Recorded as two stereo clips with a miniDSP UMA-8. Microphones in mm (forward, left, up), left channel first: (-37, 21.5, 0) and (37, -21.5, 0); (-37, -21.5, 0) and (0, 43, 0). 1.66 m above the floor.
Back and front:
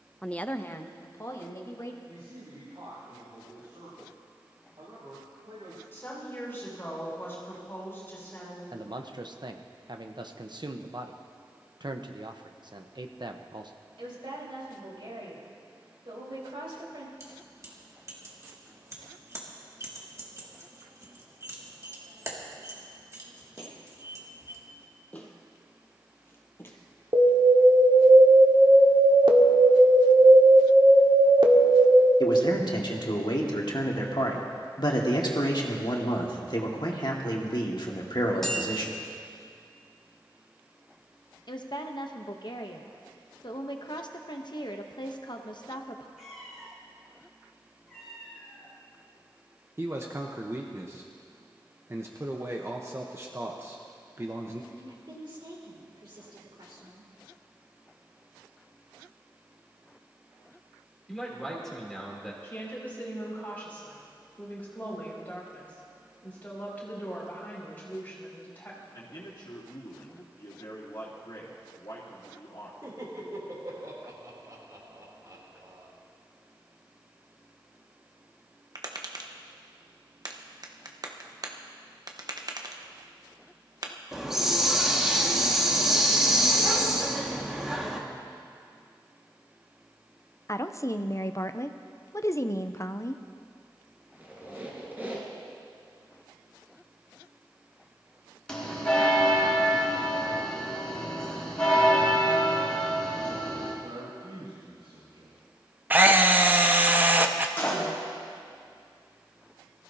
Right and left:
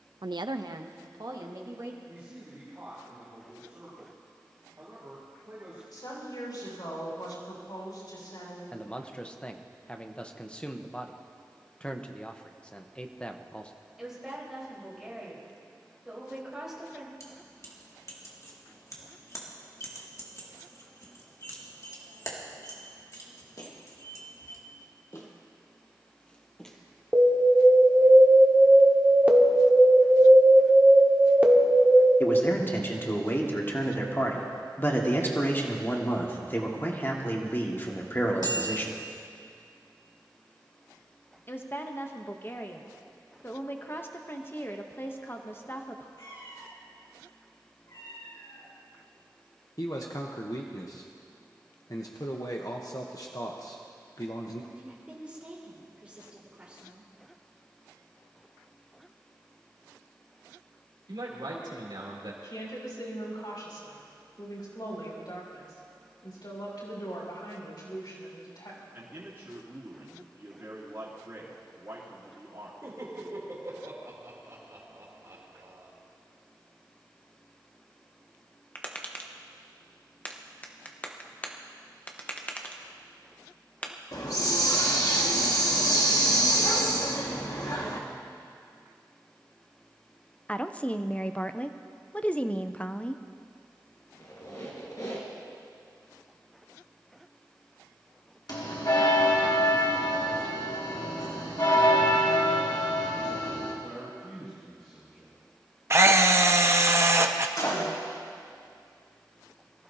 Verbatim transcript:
On the other hand, volume may be weighted. You seem to be caught in a vicious circle. However, wait a minute. Some years ago it was proposed to send... And the monstrous thing, having thus consumed the body, turned to the offerings and ate them also. It was bad enough in Bulgaria, but when we crossed the French... It was their intention to await the return of their party, but at the expiration of one month, they were quite happily relieved from their perilous position. It was bad enough in Bulgaria, but when we crossed the frontier at a place called Mustafa... He who has conquered weakness and has put away all selfish thoughts belongs... Could he have been mistaken? Persisted the questioner. You might write to me now and then. He entered the sitting room cautiously, moving slowly in the darkness, and stole up to the door behind which Lucian and the detective... An immature Ulan would be a very light gray, white under the arm. I don't see any Mary Bartlett. What does he mean, Polly?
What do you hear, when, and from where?
0.2 s a woman speaking: 70° left, 0.5 m; by 1.9 s 100° left, 1.8 m
2.0 s a man speaking: 5° right, 6 m
5.9 s a woman speaking: 140° right, 7 m
8.7 s a man speaking: 45° right, 0.9 m
14.0 s a woman speaking: 25° right, 4.5 m
17.2 s keys jangling: 80° right, 2 m
23.6 s footsteps: 135° right, 3 m; by 26.8 s 160° left, 1.8 m
27.1 s an alarm: 10° right, 1.5 m
32.2 s a man speaking: straight behind, 1.9 m
38.4 s a bicycle bell: 125° right, 4.5 m
41.5 s a woman speaking: straight behind, 0.9 m
46.2 s a cat meowing: 125° right, 5.5 m
49.8 s a man speaking: 85° right, 0.9 m
54.7 s a woman speaking: 15° right, 4 m
61.1 s a man speaking: 65° left, 3 m
62.4 s a woman speaking: 140° right, 5 m
68.9 s a man speaking: 110° left, 2.5 m
72.8 s laughter: 15° left, 3 m
78.8 s tapping: 55° right, 1.1 m
84.1 s a hiss: 110° right, 1.6 m
90.5 s a woman speaking: 175° left, 0.5 m
94.1 s a squeak: 95° right, 3 m
98.5 s a bell: 130° right, 4 m
103.8 s a man speaking: 35° right, 7 m
105.9 s a camera shutter: 30° left, 0.7 m
107.6 s a door slam: 140° right, 5 m